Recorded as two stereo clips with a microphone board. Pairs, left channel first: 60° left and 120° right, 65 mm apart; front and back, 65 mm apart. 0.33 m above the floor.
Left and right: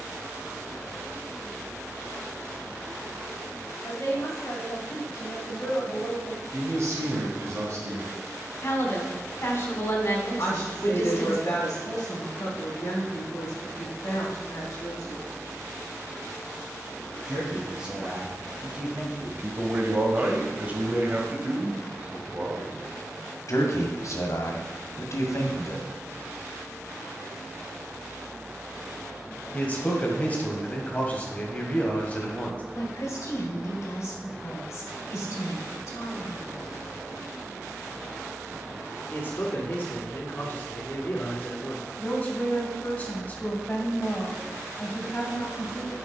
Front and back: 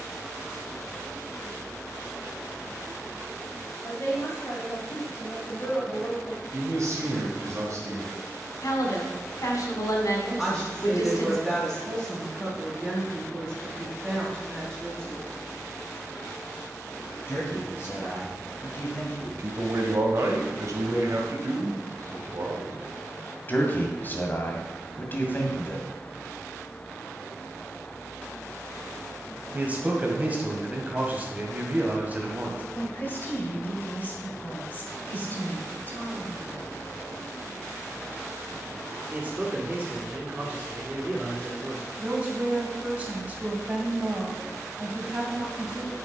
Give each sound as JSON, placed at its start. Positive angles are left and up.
{"t": 3.8, "sound": "a woman speaking", "azimuth_deg": 25, "distance_m": 2.0}
{"t": 6.5, "sound": "a man speaking", "azimuth_deg": -155, "distance_m": 2.5}
{"t": 8.6, "sound": "a woman speaking", "azimuth_deg": 15, "distance_m": 2.5}
{"t": 10.4, "sound": "a woman speaking", "azimuth_deg": 85, "distance_m": 1.9}
{"t": 17.3, "sound": "a man speaking", "azimuth_deg": -50, "distance_m": 3.5}
{"t": 19.2, "sound": "a man speaking", "azimuth_deg": -175, "distance_m": 1.7}
{"t": 23.5, "sound": "a man speaking", "azimuth_deg": 50, "distance_m": 1.9}
{"t": 29.5, "sound": "a man speaking", "azimuth_deg": 120, "distance_m": 1.7}
{"t": 32.7, "sound": "a woman speaking", "azimuth_deg": 45, "distance_m": 2.5}
{"t": 39.1, "sound": "a man speaking", "azimuth_deg": 115, "distance_m": 3.0}
{"t": 42.0, "sound": "a woman speaking", "azimuth_deg": 120, "distance_m": 2.5}